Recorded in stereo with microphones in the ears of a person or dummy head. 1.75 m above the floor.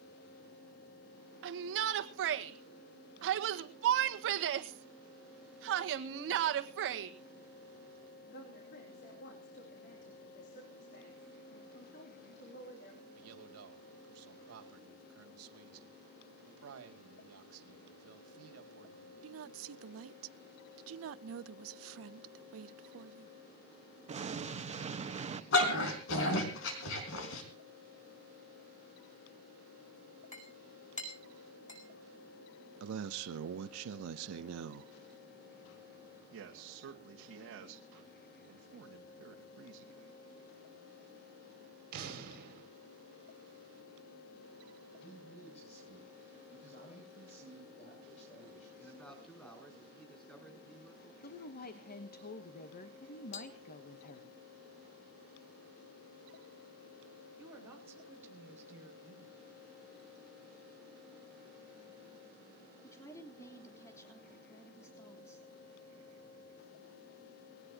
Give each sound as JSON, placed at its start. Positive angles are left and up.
{"t": 1.4, "sound": "a shout", "side_deg": -65, "distance_m": 1.5}
{"t": 8.3, "sound": "a woman speaking", "side_deg": 60, "distance_m": 3.0}
{"t": 13.1, "sound": "a man speaking", "side_deg": -85, "distance_m": 2.5}
{"t": 19.2, "sound": "a woman speaking", "side_deg": -75, "distance_m": 0.7}
{"t": 24.1, "sound": "an explosion", "side_deg": -30, "distance_m": 1.2}
{"t": 25.5, "sound": "a dog barking", "side_deg": 65, "distance_m": 4.0}
{"t": 30.3, "sound": "a clink", "side_deg": 35, "distance_m": 4.5}
{"t": 32.8, "sound": "a man speaking", "side_deg": -80, "distance_m": 0.8}
{"t": 36.3, "sound": "a man speaking", "side_deg": -80, "distance_m": 1.7}
{"t": 41.9, "sound": "an explosion", "side_deg": -55, "distance_m": 5.5}
{"t": 45.0, "sound": "a man speaking", "side_deg": 30, "distance_m": 7.5}
{"t": 48.8, "sound": "a man speaking", "side_deg": 10, "distance_m": 5.0}
{"t": 51.2, "sound": "a woman speaking", "side_deg": 50, "distance_m": 1.1}
{"t": 53.3, "sound": "tapping", "side_deg": 35, "distance_m": 1.0}
{"t": 57.4, "sound": "a woman speaking", "side_deg": -10, "distance_m": 7.5}
{"t": 62.8, "sound": "a woman speaking", "side_deg": 15, "distance_m": 3.5}